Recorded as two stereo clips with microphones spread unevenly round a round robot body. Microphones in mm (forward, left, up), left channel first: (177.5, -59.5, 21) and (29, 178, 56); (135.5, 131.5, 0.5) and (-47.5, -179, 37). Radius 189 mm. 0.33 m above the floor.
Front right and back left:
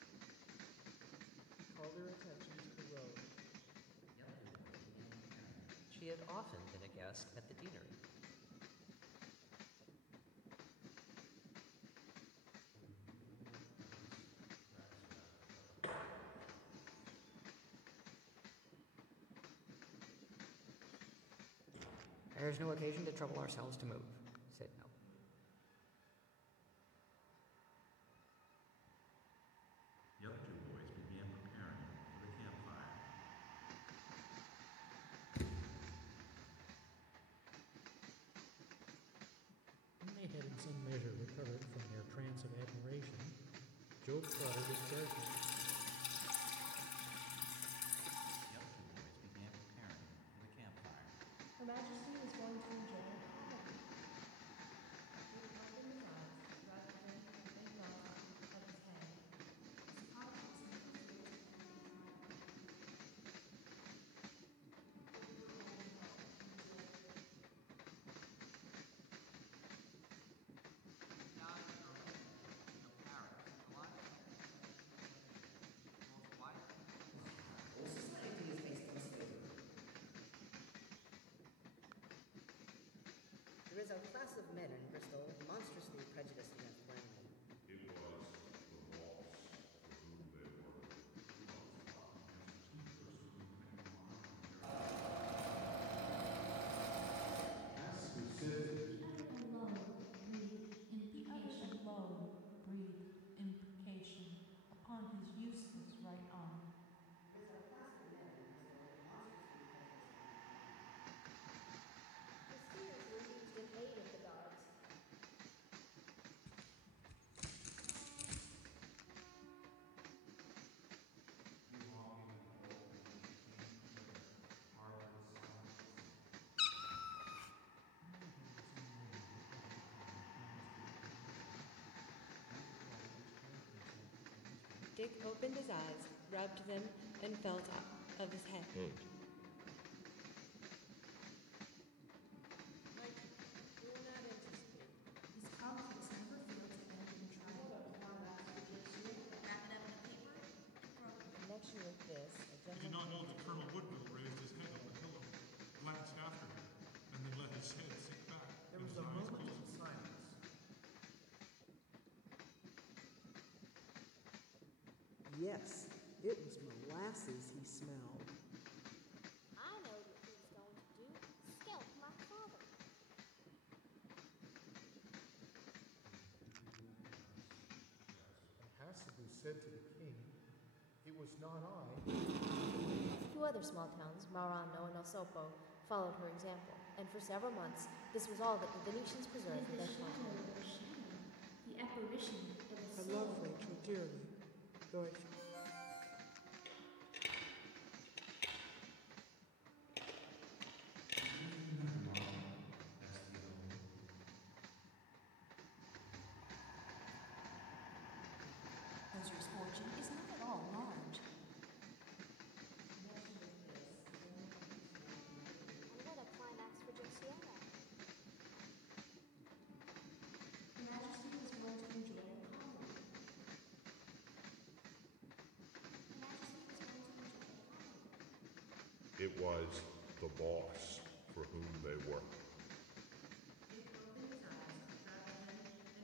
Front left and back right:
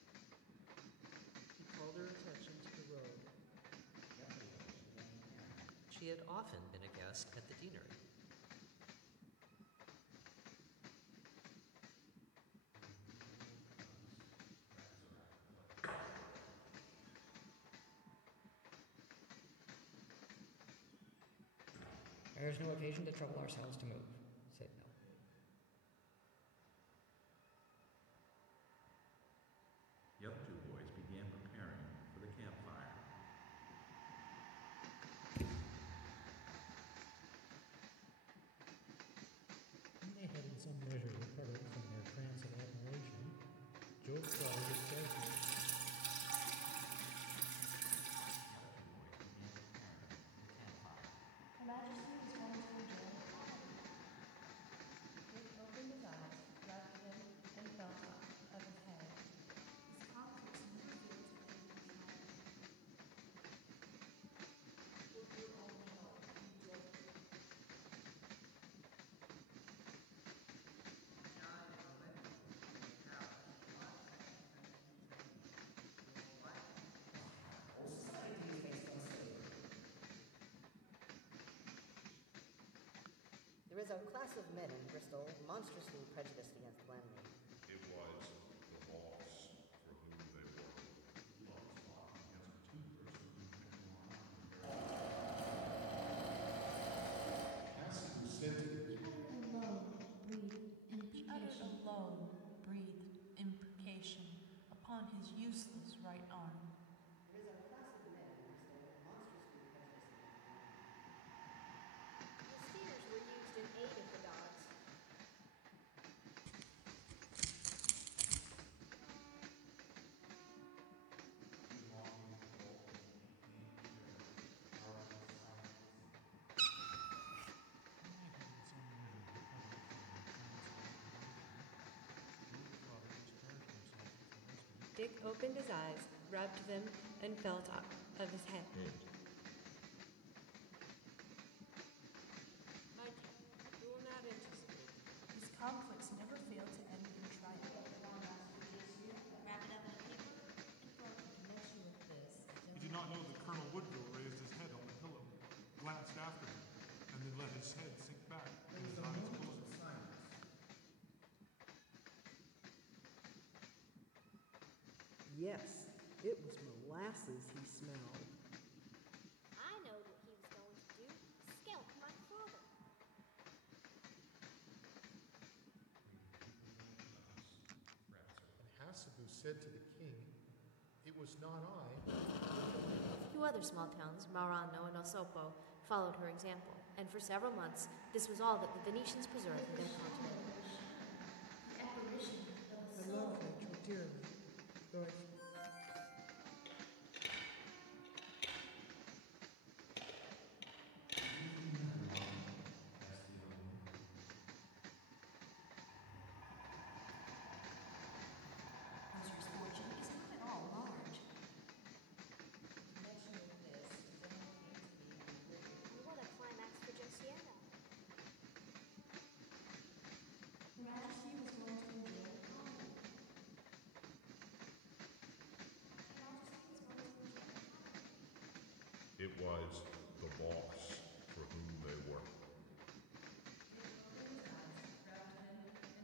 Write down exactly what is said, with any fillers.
called her attention to the road. She had often been a guest at the deanery. There is no occasion to trouble ourselves to move, said Mill. The other two boys began preparing for the campfire. When they had in some measure recovered from their trance of admiration, George started his judgment. Her Majesty is going to enjoy the party. Jake opened his eyes, wrapped them in felt of his hand. His objects in the field all society is based on slavery. There is a class of men in Bristol monstrously prejudiced against Blenheim. It was the boss for whom they were. Has to be said. Let alone breathe imprecation upon his useless right arm. There is a class of men in Bristol monstrously prejudiced against Blenheim. The spears were used in aid of the gods. Dick opened his eyes, rubbed them, and felt of his head. Mm. Conflicts never fail to end in trial. Wrap it up in a paper. In connection with this, he did not know that Colonel Woodville raised his head on the pillow, glanced after him, and then let his head sink back. There was a moment of silence. Yes, it was molasses he smelled. I know what he was going to do. Scalp my father. Hassebu said to the king, "It was not I." Two other small towns, Marano and Osopo, followed her example, and for several months this was all that the Venetians preserved for their continent. The apparition of a soul. I love Rachel dearly, though it's... Hosier's fortune is not at all large. And what a climax for Josiana. Her Majesty was going to enjoy the party. Her Majesty was going to enjoy the party. It was the boss for whom they worked.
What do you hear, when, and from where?
1.6 s a woman speaking: 115° right, 1.0 m
4.2 s a man speaking: 20° right, 8 m
5.9 s a man speaking: 130° right, 1.0 m
12.7 s a man speaking: straight ahead, 7 m
15.8 s a door slam: 10° left, 4 m
22.4 s a man speaking: 40° left, 1.2 m
25.0 s a man speaking: 105° right, 8 m
30.2 s a man speaking: 30° right, 5.5 m
35.4 s a thud: 10° right, 2.5 m
40.0 s a man speaking: 100° left, 1.2 m
44.2 s dripping: 60° right, 4 m
48.5 s a man speaking: 65° left, 2.5 m
51.6 s a woman speaking: 75° left, 2 m
55.3 s a woman speaking: 145° left, 2 m
59.9 s a woman speaking: 95° right, 4 m
65.1 s a woman speaking: 35° right, 9.5 m
71.3 s a man speaking: 120° left, 3 m
77.1 s a man speaking: 85° left, 7.5 m
83.7 s a man speaking: 45° right, 1.7 m
87.7 s a man speaking: 120° right, 4.5 m
91.2 s a man speaking: straight behind, 6.5 m
94.6 s a drill: 135° left, 4 m
97.6 s a man speaking: 145° right, 8.5 m
98.9 s a woman speaking: 175° left, 2.5 m
101.1 s a woman speaking: 135° right, 2.5 m
107.3 s a man speaking: 90° right, 8 m
112.5 s a woman speaking: 125° right, 1.4 m
116.5 s tearing paper: 120° right, 1.3 m
121.7 s a man speaking: 120° left, 5 m
126.6 s a cat meowing: 50° right, 1.1 m
128.0 s a man speaking: 165° right, 1.9 m
135.0 s a woman speaking: 60° right, 1.1 m
138.7 s a man speaking: 30° left, 1.1 m
142.9 s a woman speaking: 85° right, 1.6 m
145.3 s a woman speaking: 100° right, 2.5 m
147.4 s a woman speaking: 15° left, 7 m
149.4 s a woman speaking: 10° right, 3 m
151.3 s a woman speaking: 30° left, 1.3 m
152.8 s a man speaking: 25° right, 2.5 m
158.7 s a man speaking: 110° left, 1.9 m
165.3 s a woman speaking: 25° right, 1.0 m
169.6 s a woman speaking: 65° right, 0.8 m
176.1 s a man speaking: 125° right, 5.5 m
178.6 s a man speaking: 155° right, 1.5 m
182.0 s tape being pulled: 65° left, 1.0 m
183.3 s a woman speaking: 115° right, 1.0 m
189.5 s a woman speaking: 60° left, 5.5 m
193.0 s a woman speaking: 70° left, 1.2 m
195.3 s a ringtone: 10° left, 10 m
196.7 s a dropped coin: 5° right, 3.5 m
201.2 s a man speaking: 110° left, 7 m
205.9 s tapping: 80° right, 4 m
209.1 s a woman speaking: 45° left, 3.5 m
212.8 s a woman speaking: 130° right, 7 m
215.9 s a woman speaking: 165° right, 0.9 m
220.8 s a woman speaking: 10° right, 4 m
226.1 s a woman speaking: 55° left, 4 m
229.2 s a man speaking: 80° left, 1.0 m
233.7 s a woman speaking: 85° left, 6.5 m